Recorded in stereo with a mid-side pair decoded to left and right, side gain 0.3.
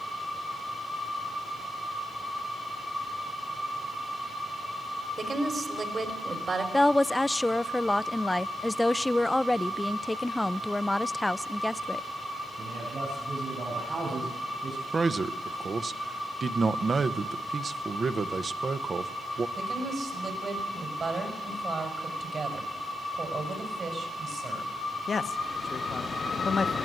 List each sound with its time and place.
5.2 s a woman speaking: 55° right, 3.5 m
6.7 s a woman speaking: 15° left, 0.5 m
12.6 s a man speaking: 60° right, 9 m
14.9 s a man speaking: 50° right, 1.1 m
19.6 s a woman speaking: 60° right, 5 m
25.1 s a man speaking: 55° left, 1.1 m